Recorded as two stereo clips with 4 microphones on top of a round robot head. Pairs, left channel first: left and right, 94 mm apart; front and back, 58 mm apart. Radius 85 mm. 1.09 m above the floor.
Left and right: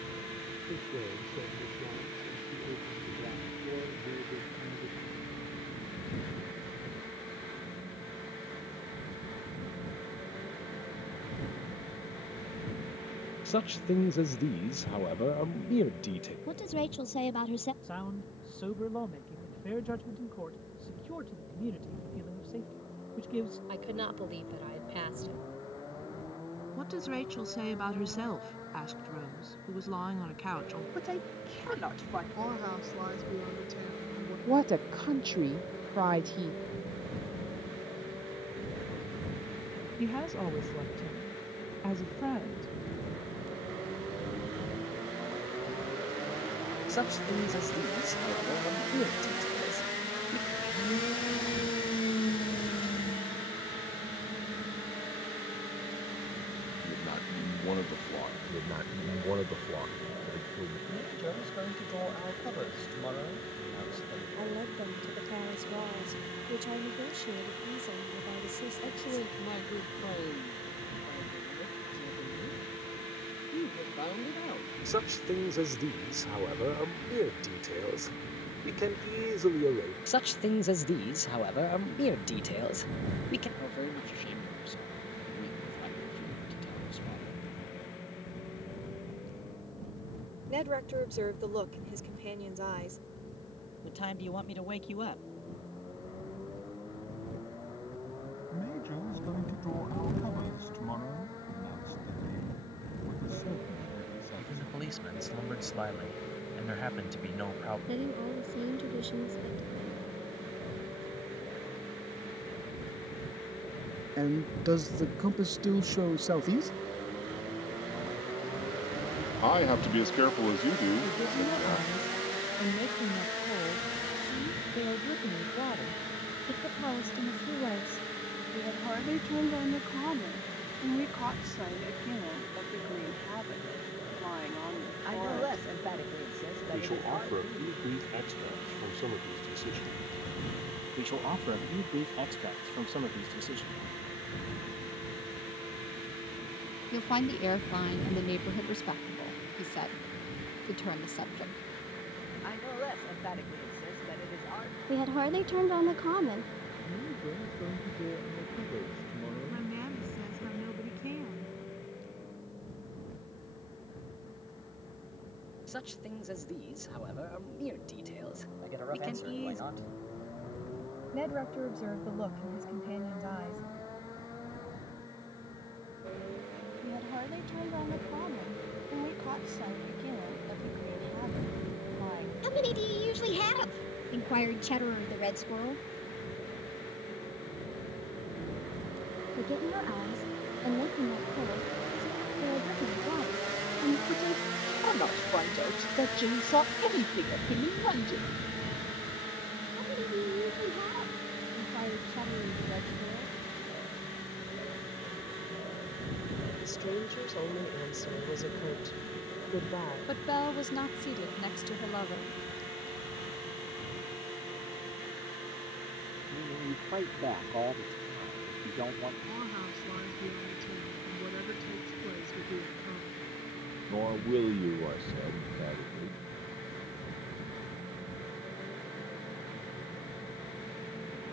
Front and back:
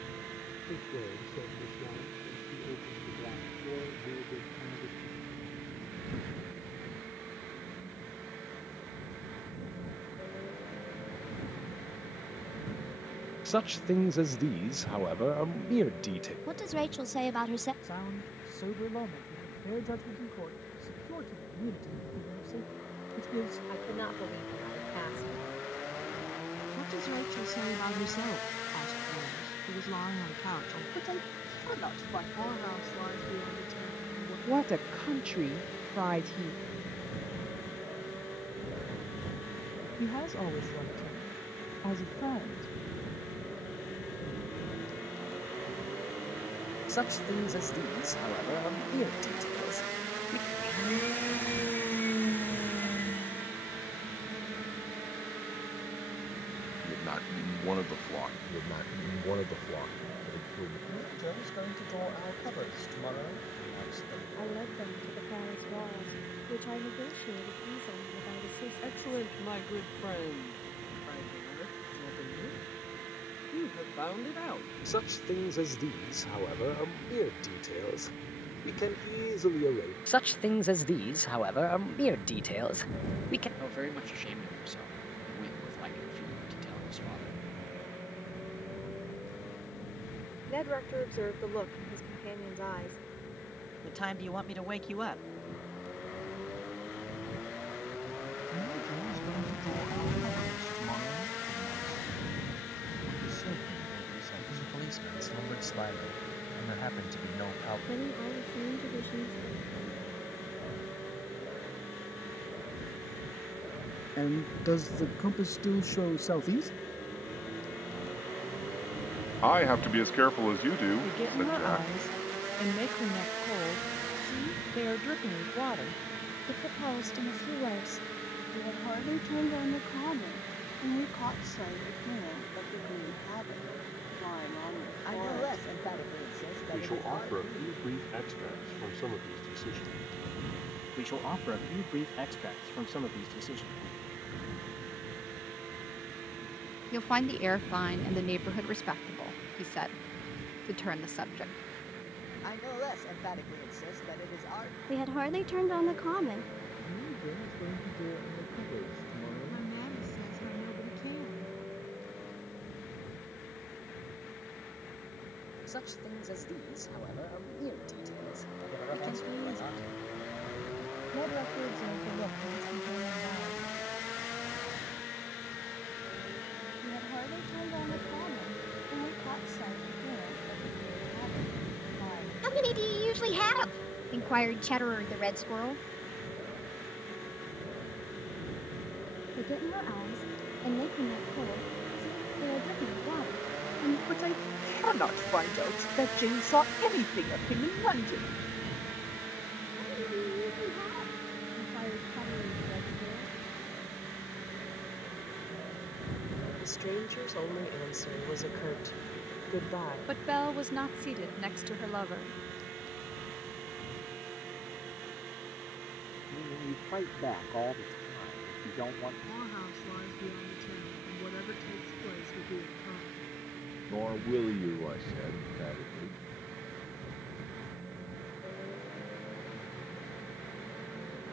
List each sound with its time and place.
0.7 s a man speaking: 25° right; by 4.9 s 90° right
13.4 s a man speaking: 95° left
16.5 s a woman speaking: 90° left
17.8 s a man speaking: 10° left
23.7 s a woman speaking: 60° right
26.8 s a woman speaking: 5° right
30.9 s a woman speaking: 5° right
32.4 s a woman speaking: 40° right
34.5 s a woman speaking: 110° right
40.0 s a woman speaking: 5° left
46.9 s a man speaking: 35° left
50.6 s a blender: 55° left
56.8 s a man speaking: 70° left
58.5 s a man speaking: 25° right
60.9 s a man speaking: 5° left
64.4 s a woman speaking: 65° right
68.8 s a woman speaking: 55° left
74.8 s a man speaking: 30° right
80.1 s a man speaking: 70° left
83.6 s a man speaking: 100° left
90.5 s a woman speaking: 70° right
93.8 s a man speaking: 80° left
98.5 s a man speaking: 20° left
104.4 s a man speaking: straight ahead
107.9 s a woman speaking: 65° right
114.2 s a man speaking: 35° right
119.4 s a man speaking: 60° left
121.0 s a woman speaking: 75° left
126.5 s a woman speaking: 25° left
128.5 s a woman speaking: 5° right
135.0 s a man speaking: 30° right
136.7 s a man speaking: 85° right
141.0 s a man speaking: 85° right
146.9 s a woman speaking: 70° left
152.4 s a man speaking: 20° left
154.9 s a woman speaking: 95° right
156.8 s a man speaking: 5° left
159.5 s a woman speaking: 20° right
165.7 s a man speaking: 5° left
168.6 s a man speaking: 25° right
171.1 s a woman speaking: 10° right
176.8 s a woman speaking: 40° right
182.4 s a woman speaking: 70° left
189.4 s a woman speaking: 35° right
194.1 s a woman speaking: 50° left
199.8 s a woman speaking: 120° right
206.6 s a woman speaking: 30° left
210.1 s a woman speaking: 115° left
216.3 s a man speaking: 45° right
219.3 s a woman speaking: 40° right
223.9 s a man speaking: 90° right